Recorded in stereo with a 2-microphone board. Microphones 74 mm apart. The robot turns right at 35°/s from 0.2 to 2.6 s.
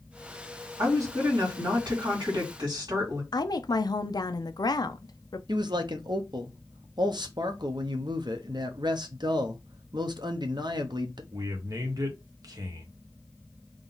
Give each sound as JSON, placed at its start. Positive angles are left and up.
{"t": 0.8, "sound": "a woman speaking", "azimuth_deg": -135, "distance_m": 2.5}
{"t": 3.3, "sound": "a woman speaking", "side_deg": 65, "distance_m": 0.6}
{"t": 5.5, "sound": "a man speaking", "side_deg": -80, "distance_m": 0.9}
{"t": 11.3, "sound": "a man speaking", "side_deg": -55, "distance_m": 1.3}